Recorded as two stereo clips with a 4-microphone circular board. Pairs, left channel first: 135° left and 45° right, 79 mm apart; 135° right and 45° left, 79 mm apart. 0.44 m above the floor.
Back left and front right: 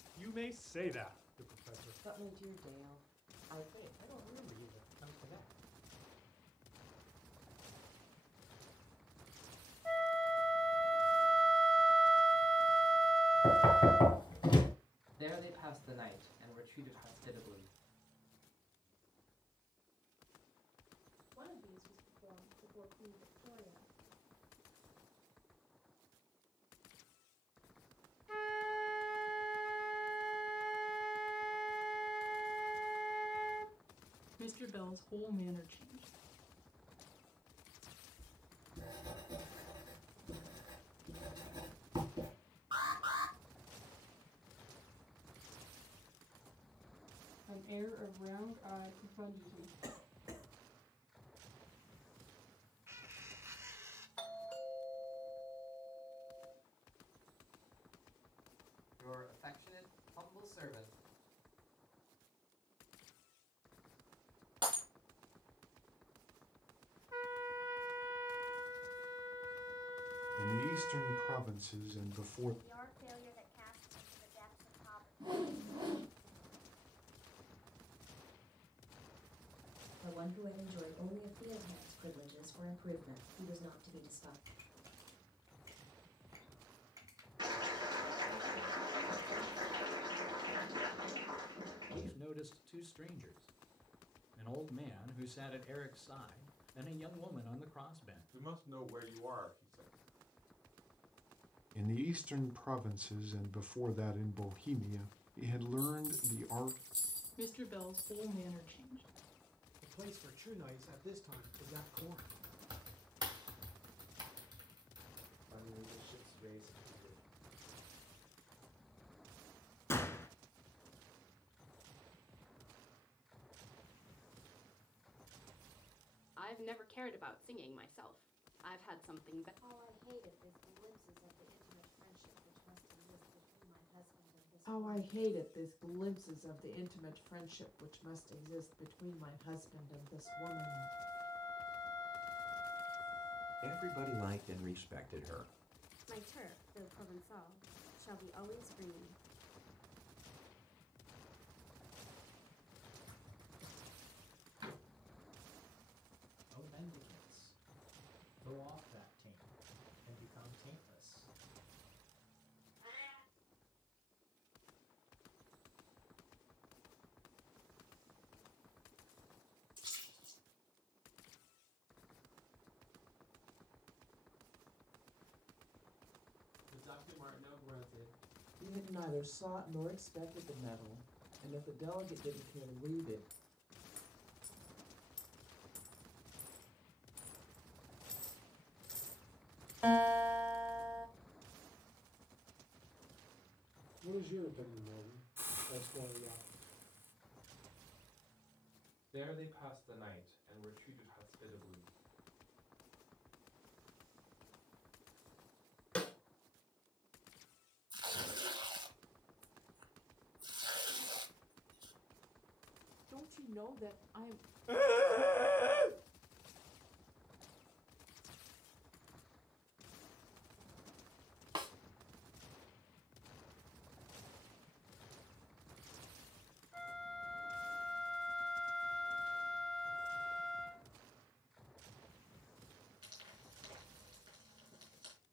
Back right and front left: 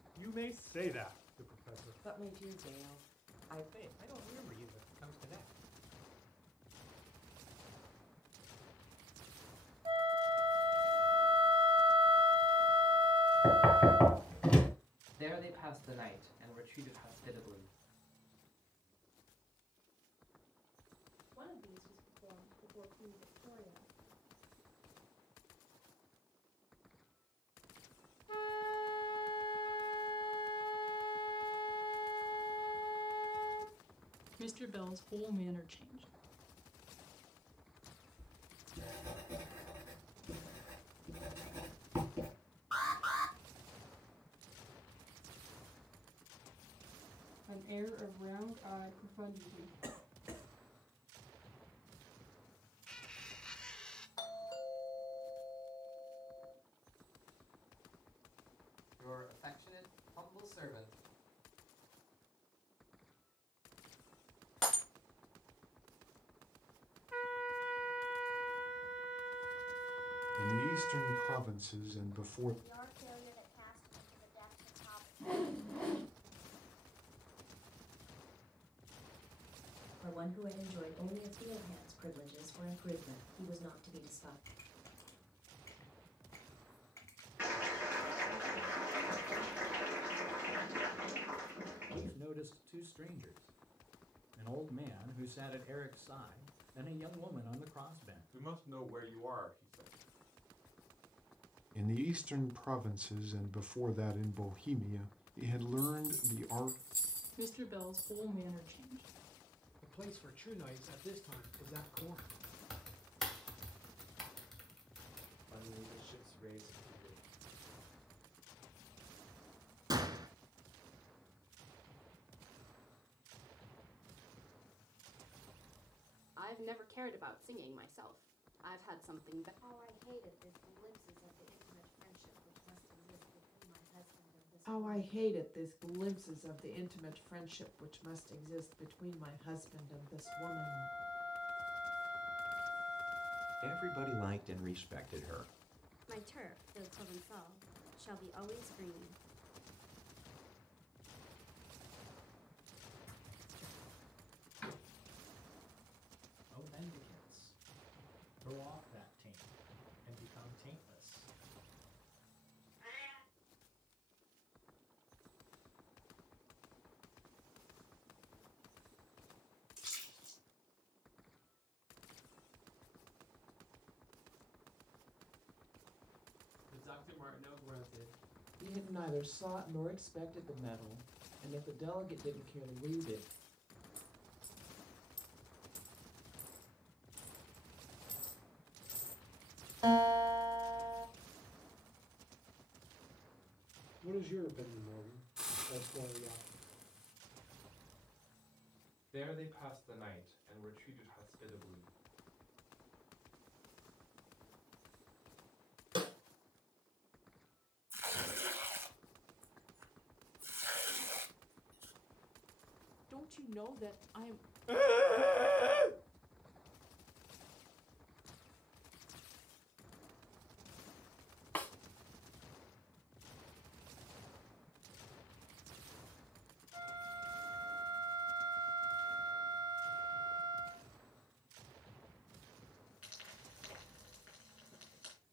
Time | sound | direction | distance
0.2 | a man speaking | 145° right | 1.1 m
2.0 | a woman speaking | 50° right | 1.8 m
3.7 | a man speaking | 145° left | 1.7 m
9.8 | a flute | 45° left | 0.7 m
13.4 | knocking | 145° left | 2.5 m
15.2 | a man speaking | 20° right | 3.5 m
21.4 | a woman speaking | 10° right | 2 m
28.3 | a flute | 130° right | 1.2 m
34.4 | a woman speaking | 125° left | 0.9 m
38.2 | writing | 20° right | 4 m
42.7 | an alarm | 45° right | 6.5 m
47.5 | a woman speaking | straight ahead | 3.5 m
49.8 | a cough | 10° right | 2.0 m
52.9 | cutlery clinking | 65° right | 0.7 m
54.2 | a doorbell | 155° right | 1.7 m
59.0 | a man speaking | straight behind | 2.5 m
64.6 | breaking glass | 50° right | 3.5 m
67.1 | a trumpet | 30° right | 1.5 m
70.4 | a man speaking | straight ahead | 1.4 m
72.6 | a woman speaking | 165° right | 2 m
75.2 | a whoosh | 55° right | 4.5 m
80.0 | a woman speaking | 45° right | 5 m
84.4 | a pop | 85° right | 1.9 m
87.4 | a clap | 25° right | 5.5 m
91.9 | a man speaking | 55° left | 1.3 m
98.3 | a man speaking | 10° right | 3.5 m
101.8 | a man speaking | 5° right | 0.8 m
105.8 | keys jangling | 15° right | 5 m
107.4 | a woman speaking | 80° left | 1.4 m
109.8 | a man speaking | 70° right | 1.7 m
111.3 | typing on a keyboard | 50° right | 2.5 m
115.5 | a man speaking | 55° right | 3.5 m
119.9 | a gunshot | 80° left | 0.8 m
126.4 | a woman speaking | 70° left | 1.1 m
129.6 | a woman speaking | 20° right | 5 m
134.7 | a woman speaking | 135° left | 1.1 m
140.2 | a flute | 115° left | 1.5 m
143.6 | a man speaking | 25° right | 1.0 m
146.1 | a woman speaking | 140° left | 0.9 m
152.9 | a zipper | 15° right | 6.5 m
154.6 | a door slam | 60° right | 4 m
156.5 | a man speaking | 25° right | 3 m
162.8 | a cat meowing | 40° right | 4 m
169.8 | a splash | 40° right | 5 m
176.7 | a man speaking | 15° right | 5 m
178.6 | a woman speaking | 25° right | 1.5 m
183.3 | a dropped coin | 140° right | 1.7 m
189.8 | a guitar | 20° left | 2.5 m
194.0 | a man speaking | 40° right | 6 m
195.4 | a hiss | 30° right | 0.5 m
199.1 | a man speaking | 45° right | 4.5 m
205.9 | a snare drum | 60° left | 1.8 m
207.9 | tearing paper | 20° right | 0.7 m
213.1 | a woman speaking | 60° right | 0.9 m
214.7 | a scream | 165° left | 1.1 m
221.6 | a snare drum | 70° right | 1.3 m
226.7 | a flute | 55° left | 0.6 m
233.0 | frying | 30° right | 4.5 m